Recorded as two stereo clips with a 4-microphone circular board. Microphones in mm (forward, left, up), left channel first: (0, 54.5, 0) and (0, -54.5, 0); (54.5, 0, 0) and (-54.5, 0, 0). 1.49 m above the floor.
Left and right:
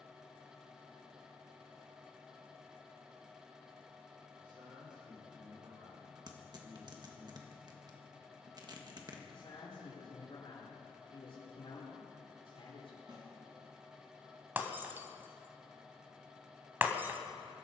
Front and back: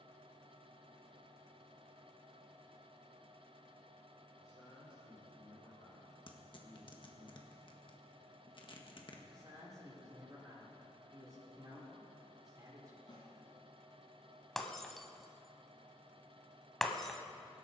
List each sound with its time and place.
4.4 s a man speaking: 50° right, 6 m
6.3 s tearing paper: 40° right, 1.6 m
9.3 s a man speaking: 125° left, 5 m
13.1 s a snare drum: 45° right, 3.5 m
14.6 s breaking glass: 80° right, 1.4 m